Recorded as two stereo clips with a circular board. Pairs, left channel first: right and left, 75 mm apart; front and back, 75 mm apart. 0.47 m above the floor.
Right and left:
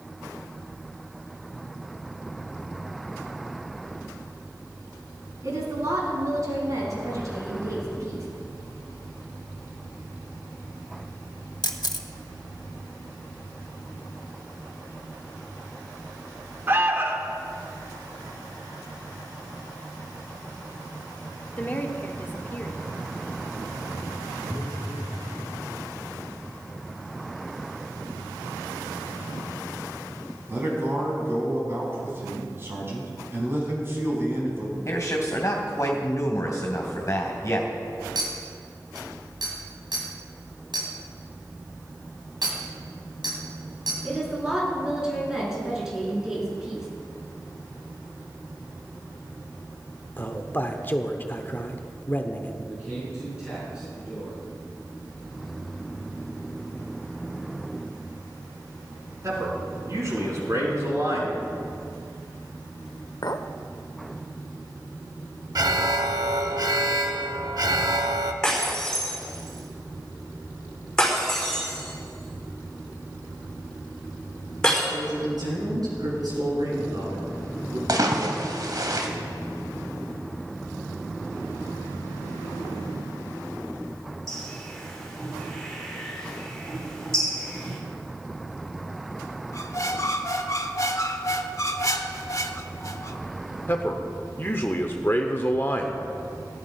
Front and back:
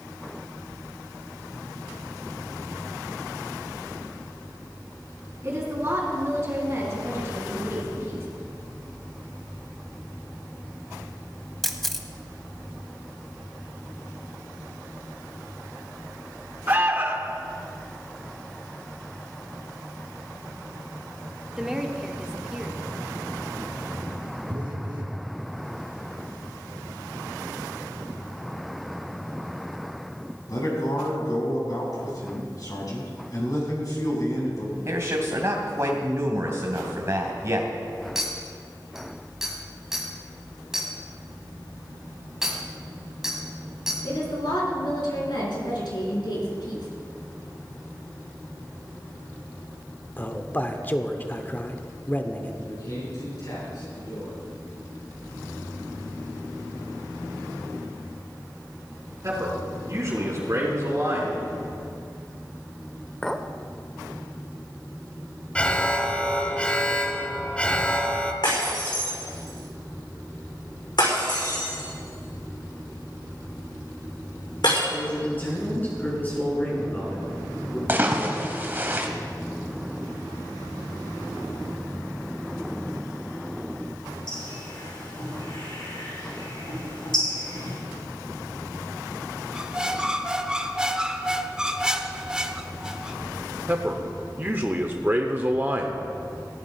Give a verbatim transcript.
It is the lot of military men to entertain in ways of peace. The married pair disappeared. Let a guard go about within, Sergeant, and let him feel the end of the... Airships are not quite numerous enough for that yet. It is the lot of military men to vegetate in days of peace. Oh, by George, I cried, reddening it. We came to task, George. Pepper, usually as brave as a lion. Lieutenant, purposeful rainbow. Pepper, usually as brave as a lion.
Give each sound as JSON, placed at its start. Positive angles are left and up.
{"t": 5.4, "sound": "a woman speaking", "azimuth_deg": 130, "distance_m": 5.0}
{"t": 11.6, "sound": "a camera shutter", "azimuth_deg": -85, "distance_m": 1.0}
{"t": 16.7, "sound": "an alarm", "azimuth_deg": 130, "distance_m": 0.7}
{"t": 21.6, "sound": "a woman speaking", "azimuth_deg": -105, "distance_m": 1.1}
{"t": 24.5, "sound": "a phone buzzing", "azimuth_deg": -165, "distance_m": 2.5}
{"t": 30.5, "sound": "a man speaking", "azimuth_deg": 35, "distance_m": 4.0}
{"t": 34.9, "sound": "a man speaking", "azimuth_deg": -140, "distance_m": 2.5}
{"t": 38.1, "sound": "a clink", "azimuth_deg": 95, "distance_m": 2.5}
{"t": 44.0, "sound": "a woman speaking", "azimuth_deg": 10, "distance_m": 5.0}
{"t": 50.2, "sound": "a man speaking", "azimuth_deg": -45, "distance_m": 1.0}
{"t": 52.7, "sound": "a man speaking", "azimuth_deg": 10, "distance_m": 5.0}
{"t": 59.2, "sound": "a man speaking", "azimuth_deg": 135, "distance_m": 4.5}
{"t": 63.2, "sound": "a clink", "azimuth_deg": -80, "distance_m": 0.8}
{"t": 65.5, "sound": "an alarm", "azimuth_deg": 70, "distance_m": 0.8}
{"t": 68.4, "sound": "breaking glass", "azimuth_deg": -10, "distance_m": 5.5}
{"t": 74.9, "sound": "a man speaking", "azimuth_deg": 65, "distance_m": 6.0}
{"t": 77.9, "sound": "a splash", "azimuth_deg": 120, "distance_m": 1.4}
{"t": 84.3, "sound": "a bird", "azimuth_deg": -10, "distance_m": 6.0}
{"t": 89.5, "sound": "a squeak", "azimuth_deg": -105, "distance_m": 0.8}
{"t": 93.7, "sound": "a man speaking", "azimuth_deg": -130, "distance_m": 0.9}